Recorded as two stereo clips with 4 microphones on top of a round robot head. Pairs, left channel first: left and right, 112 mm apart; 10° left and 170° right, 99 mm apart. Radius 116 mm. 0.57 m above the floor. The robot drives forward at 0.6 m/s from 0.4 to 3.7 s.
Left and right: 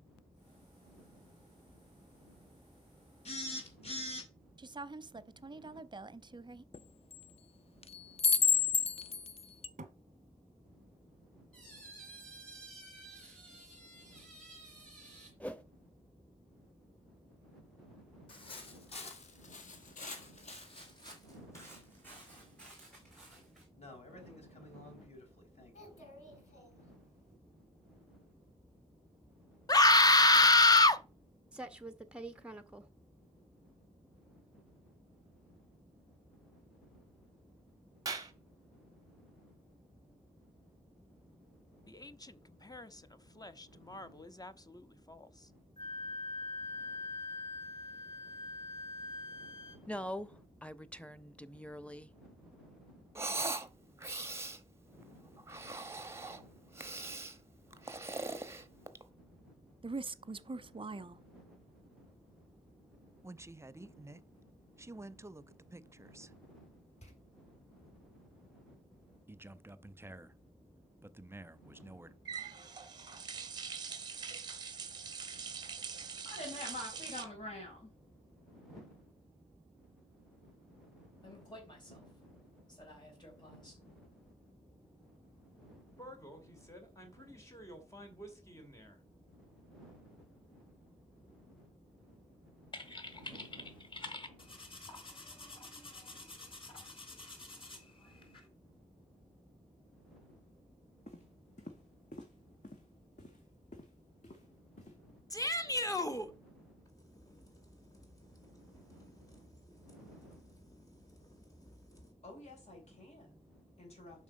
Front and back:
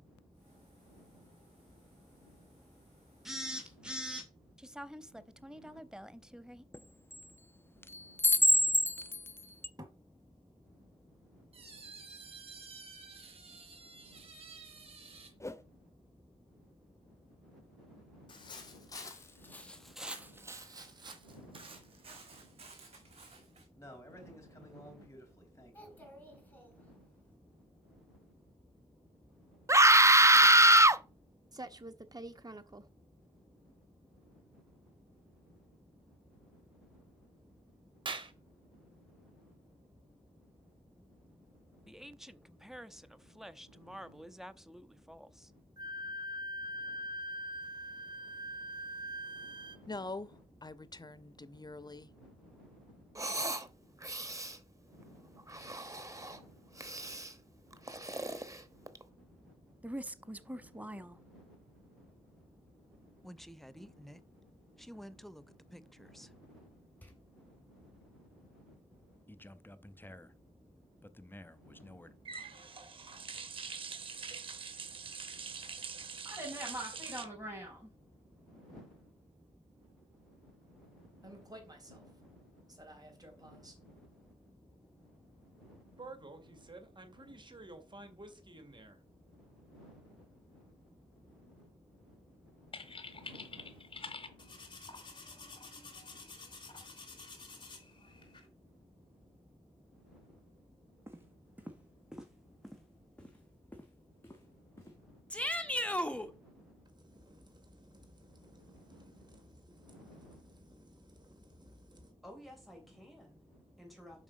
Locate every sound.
3.2 s a phone buzzing: 105° left, 2.5 m; by 4.3 s 110° left, 2.5 m
4.6 s a woman speaking: 90° right, 0.7 m
6.7 s a chime: 75° left, 0.6 m
9.8 s a thud: 110° right, 0.7 m
11.5 s a squeak: 175° left, 2.5 m
15.4 s a whoosh: 25° left, 1.0 m
18.3 s footsteps: 50° left, 2.5 m; by 23.6 s straight behind, 4.5 m
23.8 s a man speaking: 70° left, 3.5 m
25.7 s a child speaking: 85° left, 5.5 m
29.7 s a scream: 135° left, 0.9 m
31.5 s a woman speaking: 165° right, 0.8 m
38.0 s a clap: 145° right, 1.2 m
41.9 s a woman speaking: 110° left, 0.8 m
45.8 s a flute: 145° left, 1.2 m
49.9 s a woman speaking: 15° left, 0.8 m
53.1 s breathing: 140° right, 1.1 m
59.8 s a woman speaking: 100° right, 0.8 m
63.2 s a woman speaking: 75° right, 0.6 m
67.0 s a door slam: 85° left, 3 m
69.3 s a man speaking: 40° right, 0.8 m
72.2 s a running tap: 140° right, 1.0 m
76.2 s a woman speaking: 125° left, 4 m
81.2 s a man speaking: 145° left, 3.5 m
86.0 s a man speaking: 155° left, 2 m
92.7 s typing on a keyboard: 45° left, 1.3 m
94.4 s cutlery clinking: 50° left, 3.5 m
101.1 s footsteps: 125° left, 1.7 m; by 105.0 s 70° left, 2.5 m
105.3 s a shout: 80° left, 1.4 m
106.8 s a crack: 150° left, 1.9 m
112.2 s a woman speaking: 100° left, 3.5 m